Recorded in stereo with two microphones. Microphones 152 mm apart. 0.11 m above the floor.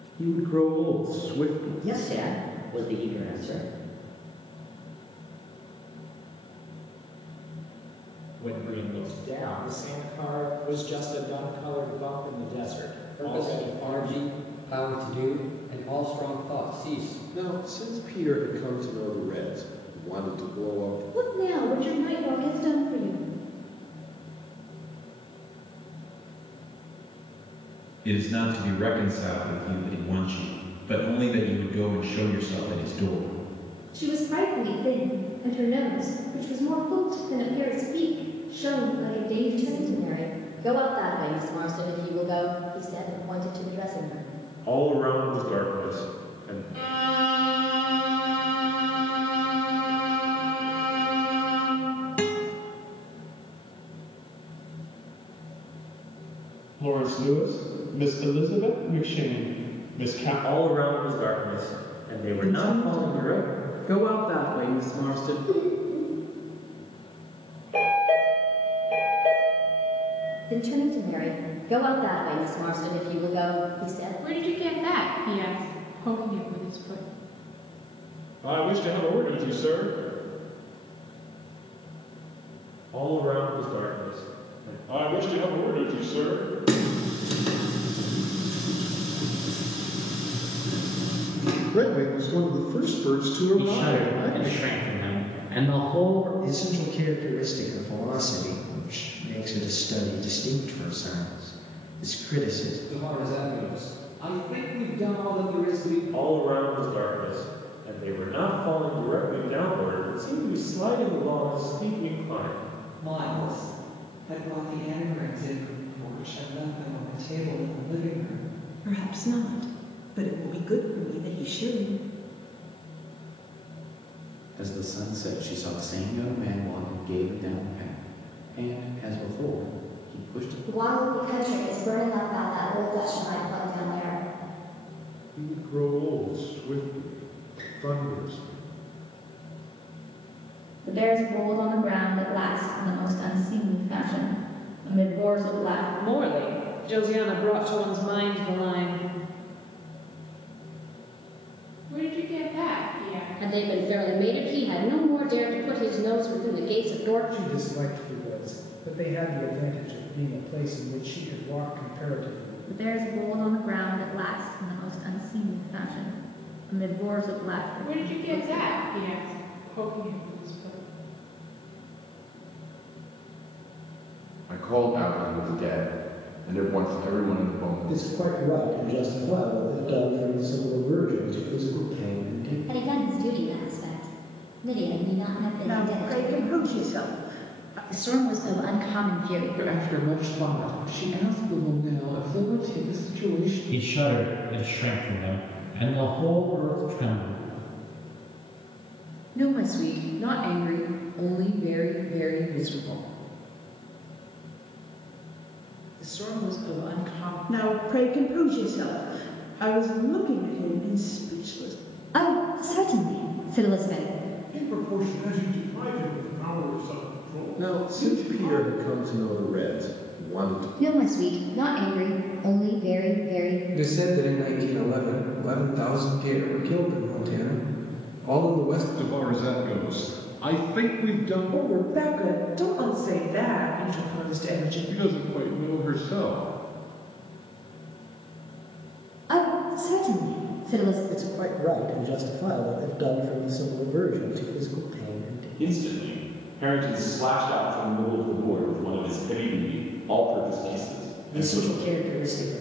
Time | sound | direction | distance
0.2 | a man speaking | 15° left (ahead or behind) | 1.1 m
1.8 | a man speaking | 55° right (ahead or behind) | 2.0 m
8.4 | a man speaking | 30° left (ahead or behind) | 1.6 m
13.2 | a man speaking | 35° left (ahead or behind) | 1.9 m
17.3 | a man speaking | 5° right (ahead or behind) | 1.3 m
21.1 | a woman speaking | 10° right (ahead or behind) | 1.6 m
28.1 | a man speaking | 5° left (ahead or behind) | 2.0 m
33.9 | a woman speaking | 25° right (ahead or behind) | 1.8 m
39.4 | a woman speaking | 30° right (ahead or behind) | 2 m
44.7 | a man speaking | 20° left (ahead or behind) | 1.2 m
46.7 | a violin | 70° right (ahead or behind) | 2 m
52.2 | a guitar | 10° left (ahead or behind) | 0.6 m
56.8 | a woman speaking | 50° left (ahead or behind) | 1.7 m
60.4 | a man speaking | 15° left (ahead or behind) | 1.4 m
62.4 | a woman speaking | 20° left (ahead or behind) | 1.2 m
65.5 | laughter | 25° right (ahead or behind) | 1.1 m
67.7 | a chime | 55° right (ahead or behind) | 2.5 m
70.5 | a woman speaking | 45° right (ahead or behind) | 1.9 m
74.2 | a woman speaking | 10° right (ahead or behind) | 1.2 m
78.4 | a man speaking | 25° right (ahead or behind) | 1.5 m
82.9 | a man speaking | 35° right (ahead or behind) | 1.3 m
84.9 | a man speaking | 45° right (ahead or behind) | 2.5 m
86.7 | a running tap | 40° right (ahead or behind) | 2 m
91.7 | a man speaking | 20° left (ahead or behind) | 1.4 m
93.6 | a man speaking | 15° right (ahead or behind) | 1.8 m
96.4 | a man speaking | 5° left (ahead or behind) | 2.0 m
102.9 | a man speaking | 50° right (ahead or behind) | 2.5 m
106.1 | a man speaking | 40° right (ahead or behind) | 2.5 m
113.0 | a woman speaking | 55° right (ahead or behind) | 3 m
118.8 | a woman speaking | 15° left (ahead or behind) | 1.2 m
124.6 | a man speaking | 20° right (ahead or behind) | 1.8 m
130.7 | a woman speaking | 35° right (ahead or behind) | 2 m
135.4 | a man speaking | 5° left (ahead or behind) | 1.5 m
137.6 | a squeak | 35° right (ahead or behind) | 3 m
140.8 | a woman speaking | 40° right (ahead or behind) | 2.5 m
146.0 | a woman speaking | 10° left (ahead or behind) | 1.2 m
151.9 | a woman speaking | 45° right (ahead or behind) | 2.5 m
153.4 | a woman speaking | 30° right (ahead or behind) | 1.5 m
157.3 | a man speaking | 20° left (ahead or behind) | 1.5 m
162.7 | a woman speaking | 15° right (ahead or behind) | 1.1 m
167.8 | a woman speaking | 60° right (ahead or behind) | 2.5 m
174.5 | a man speaking | 55° right (ahead or behind) | 2.5 m
177.9 | a man speaking | 40° right (ahead or behind) | 2 m
182.7 | a woman speaking | 35° right (ahead or behind) | 2.5 m
185.7 | a woman speaking | 20° right (ahead or behind) | 1.1 m
187.9 | a woman speaking | 10° right (ahead or behind) | 1.4 m
189.6 | a woman speaking | 20° right (ahead or behind) | 1.7 m
193.7 | a man speaking | 40° left (ahead or behind) | 2 m
199.3 | a woman speaking | 15° left (ahead or behind) | 1.3 m
206.0 | a woman speaking | 5° left (ahead or behind) | 1.7 m
207.5 | a woman speaking | 25° left (ahead or behind) | 1.1 m
212.1 | a woman speaking | 10° left (ahead or behind) | 1.1 m
214.5 | a man speaking | 60° right (ahead or behind) | 2.5 m
217.6 | a man speaking | 15° right (ahead or behind) | 1.1 m
220.8 | a woman speaking | 55° right (ahead or behind) | 2.5 m
223.7 | a man speaking | 40° right (ahead or behind) | 2.0 m
229.0 | a man speaking | 10° left (ahead or behind) | 1.1 m
231.5 | a woman speaking | 20° right (ahead or behind) | 1.8 m
234.9 | a man speaking | 20° left (ahead or behind) | 1.3 m
239.3 | a woman speaking | 25° right (ahead or behind) | 1.7 m
241.1 | a man speaking | 20° right (ahead or behind) | 1.2 m
245.6 | a man speaking | 45° right (ahead or behind) | 2.5 m
251.3 | a man speaking | 50° right (ahead or behind) | 2.5 m